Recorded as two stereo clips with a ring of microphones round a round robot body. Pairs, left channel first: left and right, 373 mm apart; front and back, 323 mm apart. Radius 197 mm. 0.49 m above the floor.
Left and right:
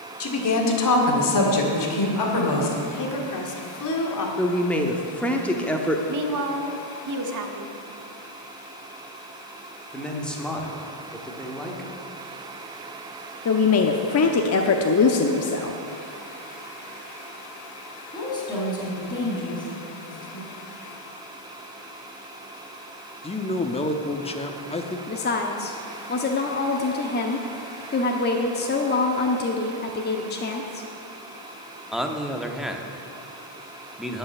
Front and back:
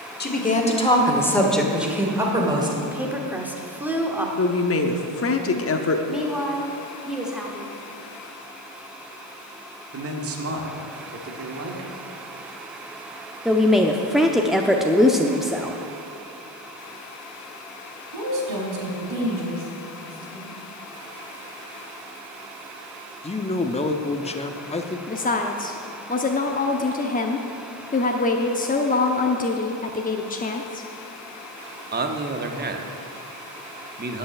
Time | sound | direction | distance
0.2 | a woman speaking | 50° left | 2.0 m
2.8 | a woman speaking | 95° left | 1.9 m
4.4 | a woman speaking | 5° left | 1.0 m
6.1 | a woman speaking | 90° right | 1.3 m
9.9 | a man speaking | 175° left | 1.8 m
13.4 | a woman speaking | 90° left | 0.9 m
18.1 | a woman speaking | 170° left | 4 m
23.2 | a man speaking | 40° left | 0.9 m
25.1 | a woman speaking | 45° left | 0.9 m
31.9 | a man speaking | straight behind | 1.0 m